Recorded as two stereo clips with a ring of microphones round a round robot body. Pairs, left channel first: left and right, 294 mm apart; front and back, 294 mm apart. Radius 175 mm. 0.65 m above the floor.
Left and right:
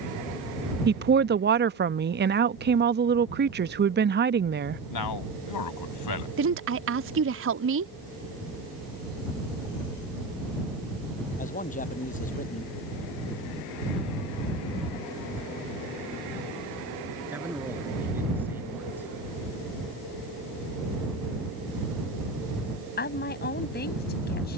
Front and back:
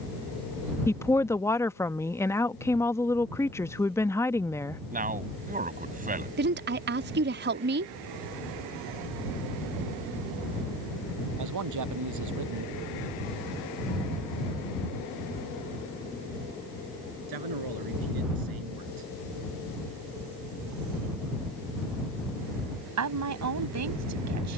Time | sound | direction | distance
0.9 | a woman speaking | 75° right | ?
4.9 | a man speaking | 115° left | ?
6.4 | a woman speaking | 130° right | ?
11.4 | a man speaking | 155° left | ?
17.3 | a man speaking | 175° right | ?
23.0 | a woman speaking | 150° left | ?